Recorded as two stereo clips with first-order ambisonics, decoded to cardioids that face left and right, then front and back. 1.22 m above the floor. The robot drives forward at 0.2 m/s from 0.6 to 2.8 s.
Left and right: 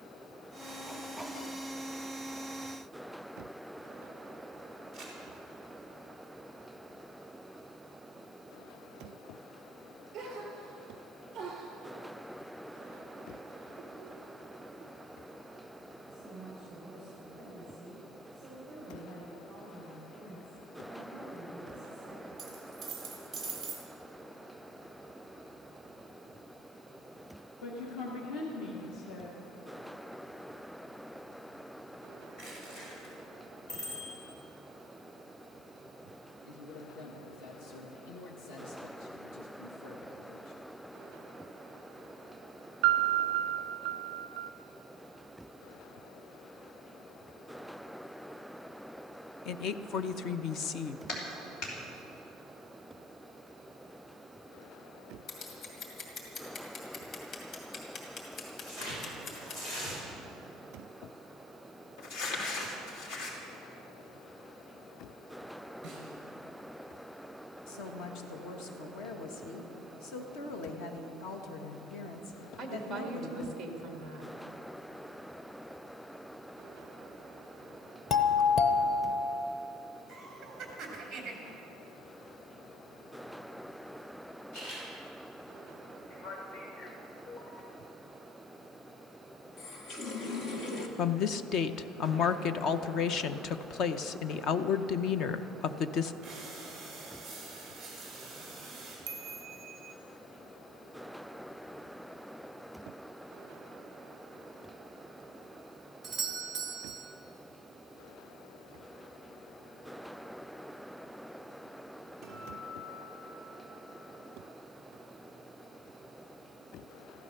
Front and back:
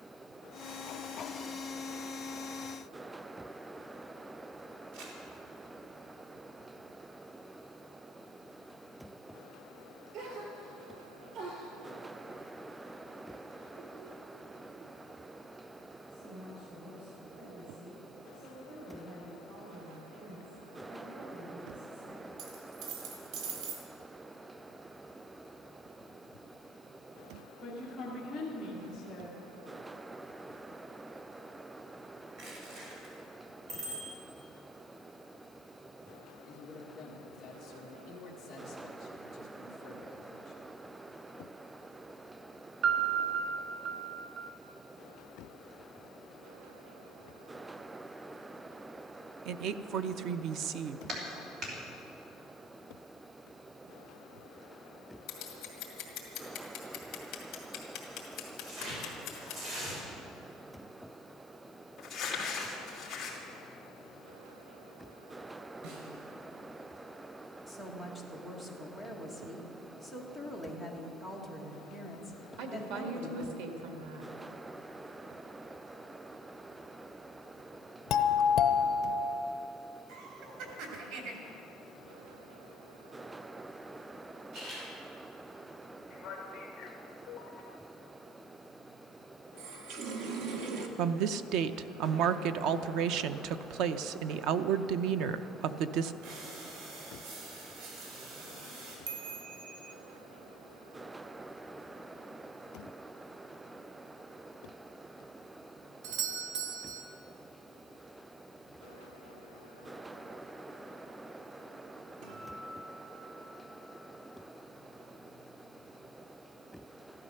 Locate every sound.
4.9 s crumpling: 175° left, 3.5 m
10.1 s a gasp: 145° right, 3.5 m
16.1 s a woman speaking: 170° right, 6.5 m
22.4 s a dropped coin: 170° right, 3 m
27.6 s a woman speaking: 85° left, 1.8 m
32.3 s crushing: 145° left, 4.5 m
33.7 s a bicycle bell: 130° left, 5 m
36.4 s a man speaking: 80° left, 1.7 m
42.8 s a piano: 125° right, 0.8 m
49.5 s a woman speaking: 135° left, 0.6 m
51.1 s a clap: 130° left, 3 m
55.3 s scissors: 45° left, 2.5 m
58.6 s tearing paper: 140° left, 5.5 m
62.0 s crumpling: 75° left, 3 m
65.8 s a snare drum: 170° right, 4 m
67.7 s a woman speaking: 100° left, 1.7 m
72.6 s a woman speaking: 175° right, 2.0 m
78.1 s a doorbell: 35° left, 0.7 m
80.1 s laughter: 160° right, 3 m
84.5 s a camera shutter: 135° left, 6.5 m
86.1 s a man speaking: 60° left, 1.3 m
89.6 s a running tap: 145° left, 1.2 m
91.0 s a woman speaking: 140° left, 0.6 m
96.2 s breathing: 175° right, 4.5 m
99.1 s a chime: 135° right, 0.6 m
106.0 s a doorbell: 165° right, 1.3 m
112.2 s a guitar: 165° left, 3.5 m